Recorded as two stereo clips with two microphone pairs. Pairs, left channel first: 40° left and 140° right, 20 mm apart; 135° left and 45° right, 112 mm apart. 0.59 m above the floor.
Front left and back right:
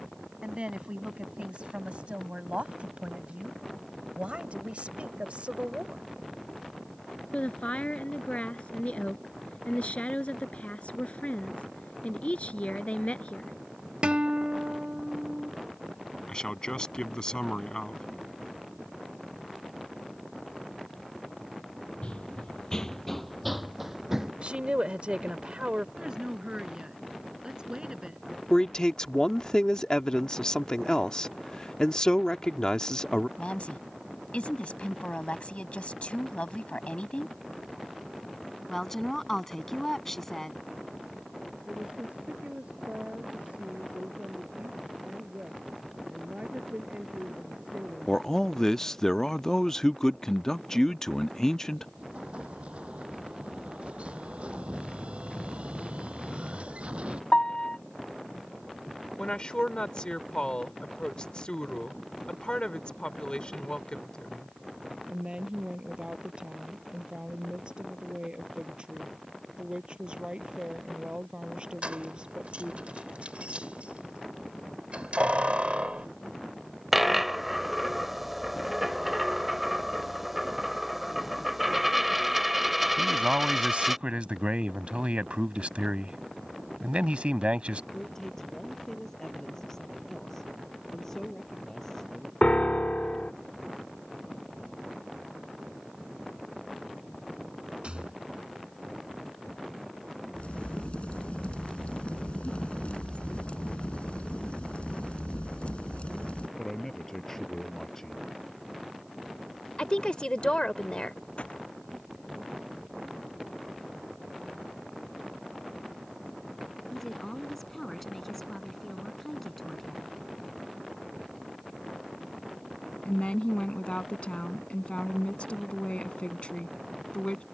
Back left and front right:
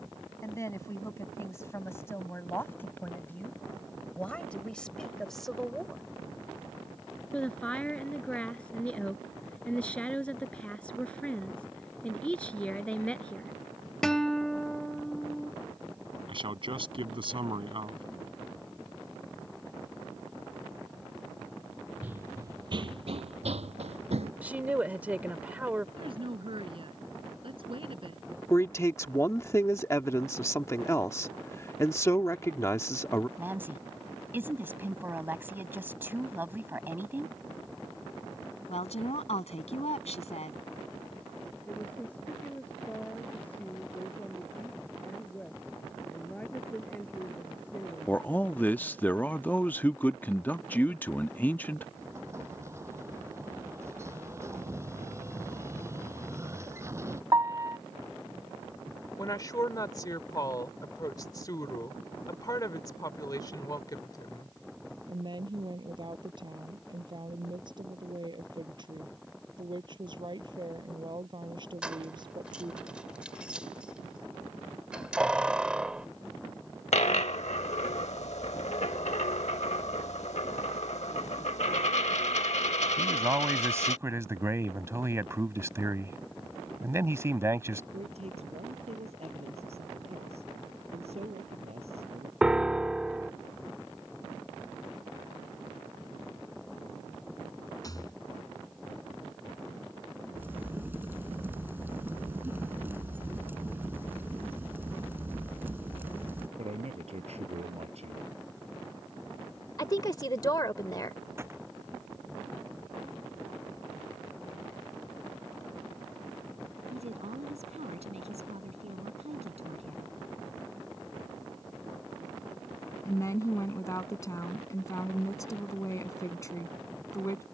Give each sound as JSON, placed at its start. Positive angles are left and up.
{"t": 0.4, "sound": "a woman speaking", "azimuth_deg": -160}
{"t": 7.3, "sound": "a woman speaking", "azimuth_deg": 55}
{"t": 14.0, "sound": "a guitar", "azimuth_deg": -140}
{"t": 16.3, "sound": "a man speaking", "azimuth_deg": -5}
{"t": 22.0, "sound": "running footsteps", "azimuth_deg": 30}
{"t": 24.4, "sound": "a woman speaking", "azimuth_deg": -120}
{"t": 26.0, "sound": "a woman speaking", "azimuth_deg": -80}
{"t": 28.5, "sound": "a man speaking", "azimuth_deg": 85}
{"t": 33.4, "sound": "a woman speaking", "azimuth_deg": 25}
{"t": 38.7, "sound": "a woman speaking", "azimuth_deg": 120}
{"t": 41.7, "sound": "a woman speaking", "azimuth_deg": -145}
{"t": 48.1, "sound": "a man speaking", "azimuth_deg": 80}
{"t": 52.0, "sound": "an explosion", "azimuth_deg": -110}
{"t": 57.3, "sound": "a piano", "azimuth_deg": 15}
{"t": 59.2, "sound": "a woman speaking", "azimuth_deg": 85}
{"t": 65.1, "sound": "a woman speaking", "azimuth_deg": -90}
{"t": 71.8, "sound": "keys jangling", "azimuth_deg": -125}
{"t": 76.9, "sound": "a dropped coin", "azimuth_deg": 145}
{"t": 83.0, "sound": "a man speaking", "azimuth_deg": -110}
{"t": 87.9, "sound": "a man speaking", "azimuth_deg": -20}
{"t": 92.4, "sound": "a piano", "azimuth_deg": 35}
{"t": 97.8, "sound": "a rattle", "azimuth_deg": -165}
{"t": 100.3, "sound": "a crack", "azimuth_deg": 25}
{"t": 106.6, "sound": "a man speaking", "azimuth_deg": -20}
{"t": 109.8, "sound": "a woman speaking", "azimuth_deg": 85}
{"t": 111.4, "sound": "a gunshot", "azimuth_deg": 25}
{"t": 116.9, "sound": "a woman speaking", "azimuth_deg": -30}
{"t": 123.0, "sound": "a woman speaking", "azimuth_deg": 75}